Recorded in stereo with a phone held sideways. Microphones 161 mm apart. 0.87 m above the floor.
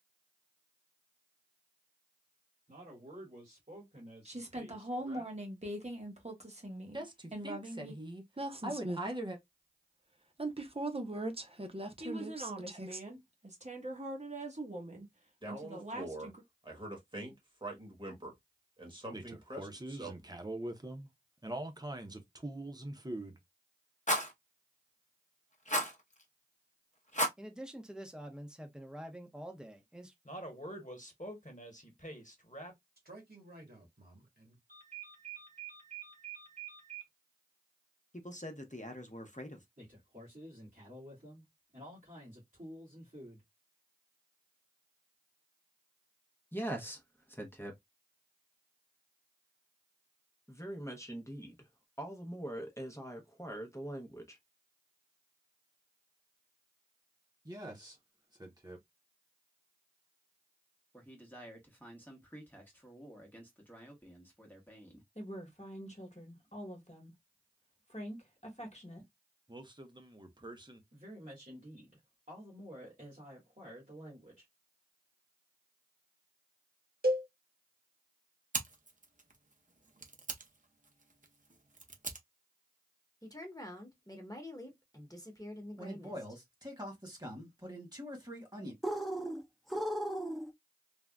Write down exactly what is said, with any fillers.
Not a word was spoken as She spent the whole breath. morning bathing and poulticing me, Just to and think, rubbing said me. he, Nelson I would Smith. either have... And before the words had left he her lips... He was an honest text... man, as tender-hearted as a woman. Down on the, the floor, deg- I heard a faint, frightened whimper, and something they took pressed horses itself. and cattle with them, and all kinds of tools and food. In addition to this, oddments have been arriving all day. And not a word was spoken as he paced, rap striking right out, Mum, and people said that the adders were afraid of. They took horses and cattle with them, and all kinds of tools and food. Yes, said Tip. Very much indeed, all the more as I acquired the language. Yes, said Tip. For he desired to find some pretext for war against the Dryopians for their bane. They were fine children, all of them. Frank, affectionate. Most of them were person. Very much indeed, all the more as I acquired the language. He turned round, made a mighty leap, and disappeared in the grey mist. When it boils, take off the scum, put in two or three onions.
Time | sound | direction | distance
2.7 | a man speaking | 65° right (ahead or behind) | 2 m
4.2 | a woman speaking | 45° right (ahead or behind) | 1.0 m
6.9 | a woman speaking | 30° right (ahead or behind) | 0.7 m
8.4 | a woman speaking | 35° right (ahead or behind) | 0.6 m
12.0 | a woman speaking | 45° right (ahead or behind) | 1.0 m
15.4 | a man speaking | 30° right (ahead or behind) | 1.2 m
19.1 | a man speaking | 25° right (ahead or behind) | 0.6 m
24.1 | a rattle | 50° left (ahead or behind) | 0.6 m
27.4 | a man speaking | 5° right (ahead or behind) | 0.6 m
30.2 | a man speaking | 50° left (ahead or behind) | 1.0 m
33.0 | a man speaking | 75° right (ahead or behind) | 1.3 m
34.7 | a ringtone | 60° right (ahead or behind) | 2 m
38.1 | a man speaking | 50° left (ahead or behind) | 0.7 m
39.8 | a man speaking | 55° right (ahead or behind) | 1.6 m
46.5 | a man speaking | 15° left (ahead or behind) | 0.7 m
50.5 | a woman speaking | 20° left (ahead or behind) | 0.7 m
57.5 | a man speaking | 25° right (ahead or behind) | 0.7 m
60.9 | a man speaking | 10° left (ahead or behind) | 1.0 m
65.2 | a woman speaking | 45° left (ahead or behind) | 1.1 m
69.5 | a man speaking | 30° right (ahead or behind) | 0.6 m
70.9 | a woman speaking | 55° right (ahead or behind) | 1.5 m
77.0 | a cowbell | 65° right (ahead or behind) | 0.9 m
78.5 | scissors | 55° right (ahead or behind) | 0.5 m
83.2 | a woman speaking | 20° left (ahead or behind) | 0.9 m
85.8 | a man speaking | 25° right (ahead or behind) | 1.2 m
88.8 | a bird | centre (ahead or behind) | 0.5 m